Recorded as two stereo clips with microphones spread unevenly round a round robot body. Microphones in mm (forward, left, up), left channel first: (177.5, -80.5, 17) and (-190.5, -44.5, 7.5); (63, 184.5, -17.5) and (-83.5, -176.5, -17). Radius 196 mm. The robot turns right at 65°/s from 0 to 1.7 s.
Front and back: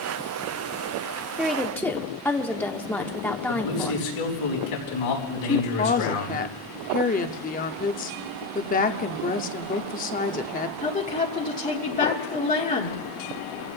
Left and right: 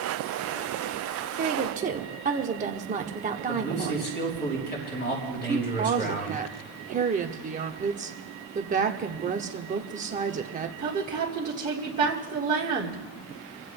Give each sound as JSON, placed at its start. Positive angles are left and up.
{"t": 1.4, "sound": "a woman speaking", "azimuth_deg": -105, "distance_m": 1.0}
{"t": 3.5, "sound": "a man speaking", "azimuth_deg": 5, "distance_m": 4.5}
{"t": 5.4, "sound": "a woman speaking", "azimuth_deg": -55, "distance_m": 0.8}
{"t": 10.8, "sound": "a woman speaking", "azimuth_deg": -55, "distance_m": 1.5}